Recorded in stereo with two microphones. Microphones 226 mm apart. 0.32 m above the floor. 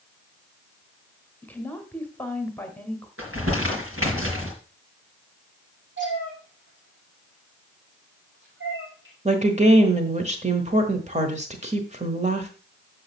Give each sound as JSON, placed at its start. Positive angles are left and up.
{"t": 1.4, "sound": "a woman speaking", "side_deg": 5, "distance_m": 1.4}
{"t": 3.2, "sound": "crumpling", "side_deg": -75, "distance_m": 4.0}
{"t": 6.0, "sound": "a cat meowing", "side_deg": -60, "distance_m": 6.5}
{"t": 9.2, "sound": "a woman speaking", "side_deg": -30, "distance_m": 1.4}